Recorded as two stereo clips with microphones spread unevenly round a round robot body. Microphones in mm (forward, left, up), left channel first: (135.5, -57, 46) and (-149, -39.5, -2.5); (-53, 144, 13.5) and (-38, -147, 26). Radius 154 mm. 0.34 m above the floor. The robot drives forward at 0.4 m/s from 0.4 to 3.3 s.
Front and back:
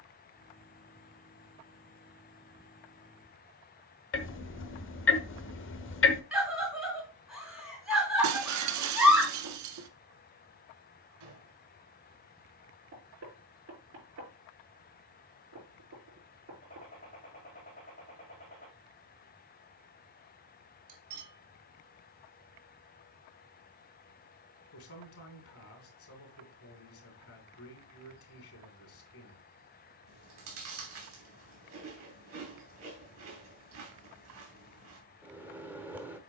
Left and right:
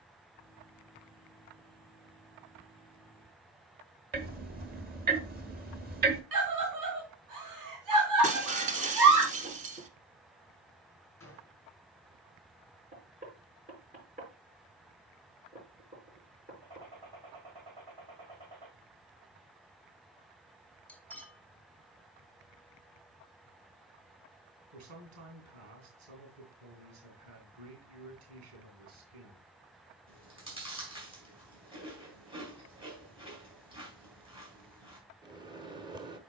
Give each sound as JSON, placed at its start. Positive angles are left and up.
{"t": 4.1, "sound": "ticking", "azimuth_deg": -40, "distance_m": 1.3}
{"t": 6.3, "sound": "a scream", "azimuth_deg": -100, "distance_m": 4.0}
{"t": 8.2, "sound": "breaking glass", "azimuth_deg": -155, "distance_m": 1.0}
{"t": 11.2, "sound": "a gunshot", "azimuth_deg": 175, "distance_m": 3.5}
{"t": 12.9, "sound": "knocking", "azimuth_deg": -150, "distance_m": 5.5}
{"t": 16.6, "sound": "a gunshot", "azimuth_deg": -65, "distance_m": 5.0}
{"t": 20.9, "sound": "cutlery clinking", "azimuth_deg": 175, "distance_m": 1.3}
{"t": 24.7, "sound": "a man speaking", "azimuth_deg": -45, "distance_m": 3.0}
{"t": 30.1, "sound": "chewing", "azimuth_deg": -160, "distance_m": 3.0}
{"t": 35.2, "sound": "a microwave", "azimuth_deg": -140, "distance_m": 1.1}